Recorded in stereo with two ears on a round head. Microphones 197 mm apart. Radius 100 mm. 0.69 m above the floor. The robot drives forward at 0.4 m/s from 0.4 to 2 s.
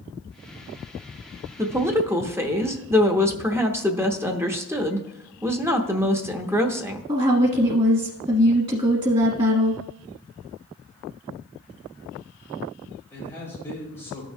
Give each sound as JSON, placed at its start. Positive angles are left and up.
{"t": 1.6, "sound": "a woman speaking", "side_deg": -15, "distance_m": 0.8}
{"t": 7.1, "sound": "a woman speaking", "side_deg": -25, "distance_m": 1.1}
{"t": 13.1, "sound": "a man speaking", "side_deg": 10, "distance_m": 4.0}